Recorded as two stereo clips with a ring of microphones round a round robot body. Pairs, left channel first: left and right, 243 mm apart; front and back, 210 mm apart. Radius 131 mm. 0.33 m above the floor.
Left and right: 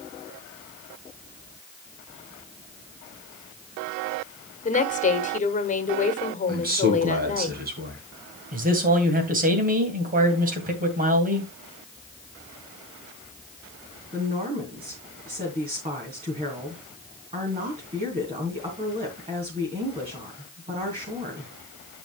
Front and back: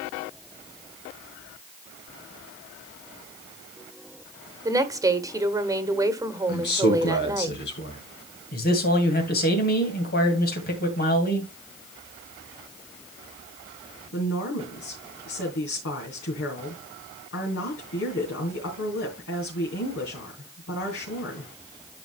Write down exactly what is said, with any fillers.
The next day, Tito remained away from home I'm until so late glad, at night. Said his wife. Is this all you have to say to me? Inquired Mister Pickwick mildly. The Normans, said these spies to Harold, are not bearded on the upper lip as we English are, but are shorn.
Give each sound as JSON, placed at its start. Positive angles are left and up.
{"t": 4.7, "sound": "a woman speaking", "azimuth_deg": 120, "distance_m": 1.3}
{"t": 6.5, "sound": "a man speaking", "azimuth_deg": -40, "distance_m": 3.0}
{"t": 8.5, "sound": "a man speaking", "azimuth_deg": -40, "distance_m": 2.5}
{"t": 14.1, "sound": "a woman speaking", "azimuth_deg": -25, "distance_m": 3.5}